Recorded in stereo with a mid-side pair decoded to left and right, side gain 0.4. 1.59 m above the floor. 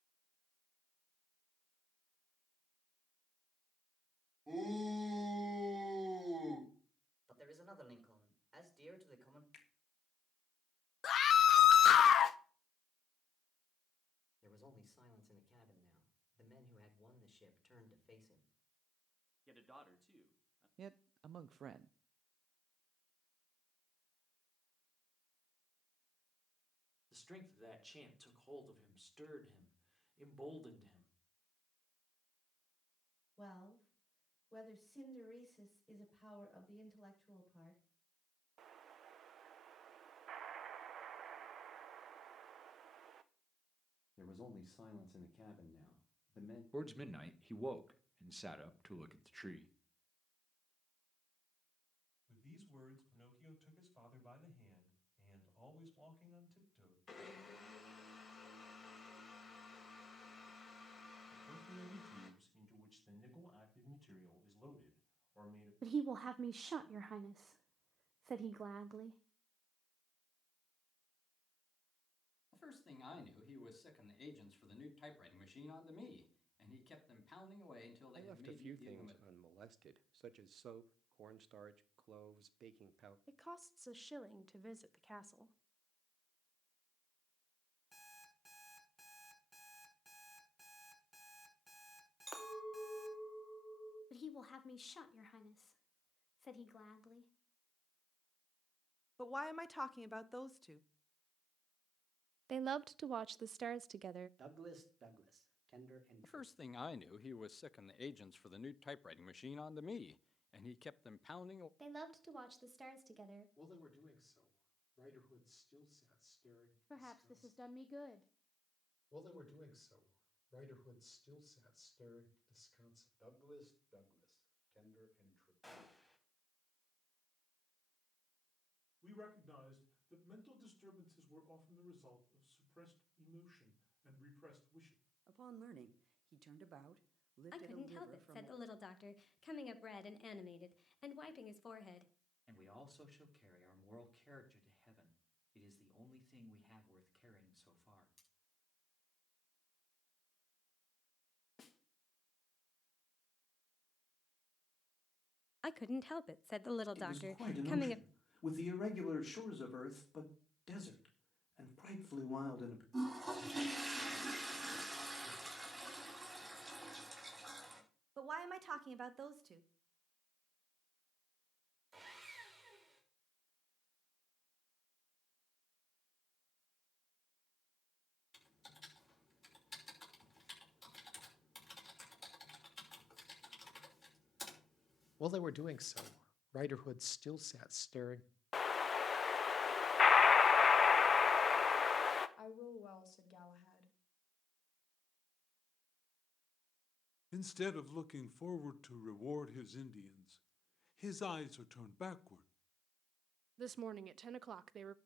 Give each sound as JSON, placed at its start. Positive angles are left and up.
{"t": 4.5, "sound": "a shout", "azimuth_deg": -20, "distance_m": 6.0}
{"t": 7.3, "sound": "a man speaking", "azimuth_deg": -20, "distance_m": 6.0}
{"t": 9.5, "sound": "a finger snap", "azimuth_deg": 65, "distance_m": 3.0}
{"t": 11.0, "sound": "a scream", "azimuth_deg": 65, "distance_m": 0.8}
{"t": 14.4, "sound": "a man speaking", "azimuth_deg": 25, "distance_m": 4.5}
{"t": 19.5, "sound": "a man speaking", "azimuth_deg": -15, "distance_m": 3.0}
{"t": 20.8, "sound": "a man speaking", "azimuth_deg": -60, "distance_m": 0.5}
{"t": 27.1, "sound": "a man speaking", "azimuth_deg": -10, "distance_m": 4.5}
{"t": 33.4, "sound": "a woman speaking", "azimuth_deg": 5, "distance_m": 6.5}
{"t": 38.6, "sound": "an explosion", "azimuth_deg": -65, "distance_m": 1.0}
{"t": 44.2, "sound": "a man speaking", "azimuth_deg": 35, "distance_m": 1.9}
{"t": 46.7, "sound": "a man speaking", "azimuth_deg": -10, "distance_m": 1.6}
{"t": 52.3, "sound": "a man speaking", "azimuth_deg": -10, "distance_m": 7.0}
{"t": 57.1, "sound": "a blender", "azimuth_deg": 40, "distance_m": 3.5}
{"t": 61.3, "sound": "a man speaking", "azimuth_deg": 5, "distance_m": 6.5}
{"t": 65.8, "sound": "a woman speaking", "azimuth_deg": -50, "distance_m": 1.0}
{"t": 72.5, "sound": "a man speaking", "azimuth_deg": 40, "distance_m": 4.5}
{"t": 78.2, "sound": "a man speaking", "azimuth_deg": -65, "distance_m": 1.1}
{"t": 83.3, "sound": "a woman speaking", "azimuth_deg": -10, "distance_m": 1.3}
{"t": 87.9, "sound": "an alarm clock", "azimuth_deg": 0, "distance_m": 6.5}
{"t": 92.3, "sound": "a clink", "azimuth_deg": -10, "distance_m": 2.5}
{"t": 94.1, "sound": "a woman speaking", "azimuth_deg": 45, "distance_m": 2.0}
{"t": 99.2, "sound": "a woman speaking", "azimuth_deg": 5, "distance_m": 1.1}
{"t": 102.5, "sound": "a woman speaking", "azimuth_deg": -60, "distance_m": 0.6}
{"t": 104.4, "sound": "a man speaking", "azimuth_deg": -55, "distance_m": 2.5}
{"t": 106.2, "sound": "a man speaking", "azimuth_deg": 35, "distance_m": 0.7}
{"t": 111.8, "sound": "a woman speaking", "azimuth_deg": -20, "distance_m": 2.5}
{"t": 113.6, "sound": "a man speaking", "azimuth_deg": 25, "distance_m": 5.5}
{"t": 116.9, "sound": "a woman speaking", "azimuth_deg": 20, "distance_m": 1.1}
{"t": 119.1, "sound": "a man speaking", "azimuth_deg": 20, "distance_m": 6.5}
{"t": 123.2, "sound": "a man speaking", "azimuth_deg": -5, "distance_m": 7.0}
{"t": 125.6, "sound": "a gunshot", "azimuth_deg": 5, "distance_m": 4.0}
{"t": 129.0, "sound": "a man speaking", "azimuth_deg": 0, "distance_m": 5.5}
{"t": 135.3, "sound": "a woman speaking", "azimuth_deg": -65, "distance_m": 1.1}
{"t": 137.5, "sound": "a woman speaking", "azimuth_deg": 40, "distance_m": 2.0}
{"t": 142.5, "sound": "a man speaking", "azimuth_deg": 5, "distance_m": 5.5}
{"t": 148.2, "sound": "cutlery clinking", "azimuth_deg": 5, "distance_m": 6.5}
{"t": 151.6, "sound": "a snare drum", "azimuth_deg": 45, "distance_m": 2.5}
{"t": 155.6, "sound": "a woman speaking", "azimuth_deg": 20, "distance_m": 0.8}
{"t": 156.9, "sound": "a man speaking", "azimuth_deg": 45, "distance_m": 3.5}
{"t": 162.9, "sound": "a toilet flushing", "azimuth_deg": -25, "distance_m": 5.0}
{"t": 168.2, "sound": "a woman speaking", "azimuth_deg": -55, "distance_m": 1.8}
{"t": 171.9, "sound": "sawing", "azimuth_deg": -30, "distance_m": 4.0}
{"t": 178.3, "sound": "typing on a keyboard", "azimuth_deg": 20, "distance_m": 6.0}
{"t": 185.2, "sound": "a man speaking", "azimuth_deg": 70, "distance_m": 0.7}
{"t": 188.5, "sound": "an explosion", "azimuth_deg": 45, "distance_m": 1.1}
{"t": 192.4, "sound": "a woman speaking", "azimuth_deg": 70, "distance_m": 2.5}
{"t": 197.3, "sound": "a man speaking", "azimuth_deg": 40, "distance_m": 1.0}
{"t": 203.6, "sound": "a woman speaking", "azimuth_deg": -60, "distance_m": 0.7}